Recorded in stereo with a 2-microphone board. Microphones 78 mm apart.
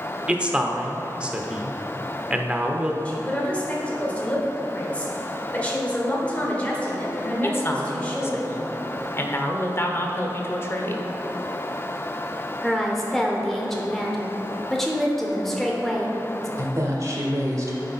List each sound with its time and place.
0.3 s a man speaking: 15° right (ahead or behind), 0.7 m
3.0 s a man speaking: 15° left (ahead or behind), 1.6 m
7.4 s a man speaking: 30° left (ahead or behind), 1.0 m
12.6 s a woman speaking: 5° left (ahead or behind), 1.0 m
16.6 s a woman speaking: 45° right (ahead or behind), 1.4 m